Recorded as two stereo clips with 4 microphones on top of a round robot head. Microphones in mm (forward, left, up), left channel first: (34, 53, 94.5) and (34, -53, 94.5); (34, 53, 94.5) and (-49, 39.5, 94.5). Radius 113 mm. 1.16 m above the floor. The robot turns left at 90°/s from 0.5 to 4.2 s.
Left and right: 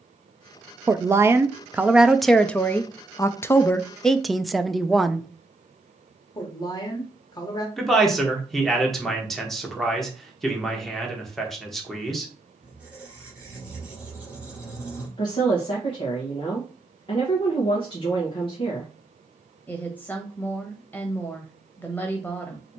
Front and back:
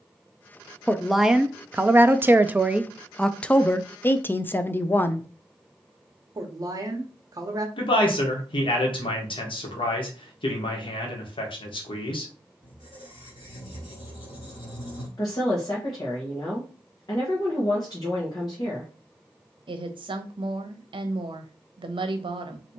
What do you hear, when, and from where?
0.9 s a woman speaking: 60° right, 0.5 m; by 5.3 s straight ahead, 0.5 m
6.3 s a woman speaking: 145° left, 1.0 m
7.8 s a man speaking: 5° left, 1.5 m
12.6 s a squeak: 15° right, 1.4 m
15.2 s a woman speaking: 50° left, 1.4 m
19.7 s a woman speaking: 165° left, 0.9 m